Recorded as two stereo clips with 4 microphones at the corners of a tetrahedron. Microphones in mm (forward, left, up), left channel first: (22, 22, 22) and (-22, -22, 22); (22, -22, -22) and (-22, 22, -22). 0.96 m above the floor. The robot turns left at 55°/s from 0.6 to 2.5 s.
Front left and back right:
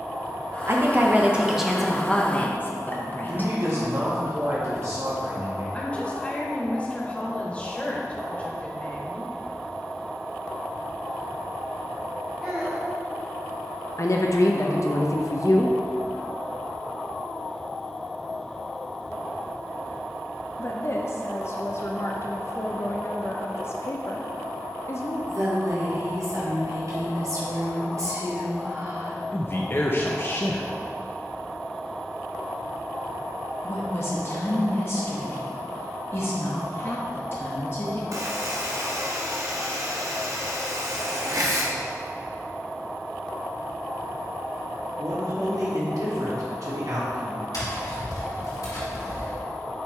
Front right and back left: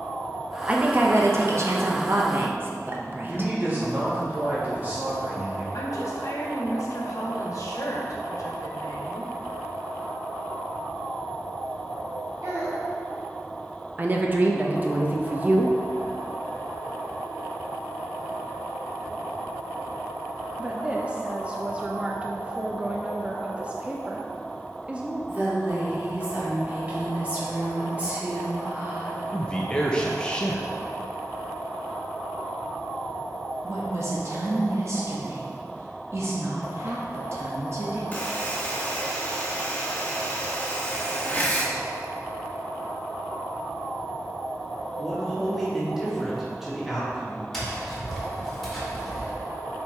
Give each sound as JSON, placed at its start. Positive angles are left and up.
{"t": 0.7, "sound": "a woman speaking", "azimuth_deg": -165, "distance_m": 0.9}
{"t": 3.3, "sound": "a man speaking", "azimuth_deg": -165, "distance_m": 1.9}
{"t": 5.7, "sound": "a woman speaking", "azimuth_deg": -20, "distance_m": 1.4}
{"t": 12.4, "sound": "a child speaking", "azimuth_deg": 135, "distance_m": 2.0}
{"t": 14.0, "sound": "a woman speaking", "azimuth_deg": 75, "distance_m": 0.6}
{"t": 20.6, "sound": "a woman speaking", "azimuth_deg": 70, "distance_m": 0.6}
{"t": 25.3, "sound": "a woman speaking", "azimuth_deg": -160, "distance_m": 2.0}
{"t": 29.3, "sound": "a man speaking", "azimuth_deg": 20, "distance_m": 0.6}
{"t": 33.6, "sound": "a woman speaking", "azimuth_deg": 95, "distance_m": 1.0}
{"t": 38.1, "sound": "a buzzer", "azimuth_deg": -110, "distance_m": 1.4}
{"t": 45.0, "sound": "a man speaking", "azimuth_deg": -140, "distance_m": 2.5}
{"t": 47.5, "sound": "tapping", "azimuth_deg": 40, "distance_m": 2.5}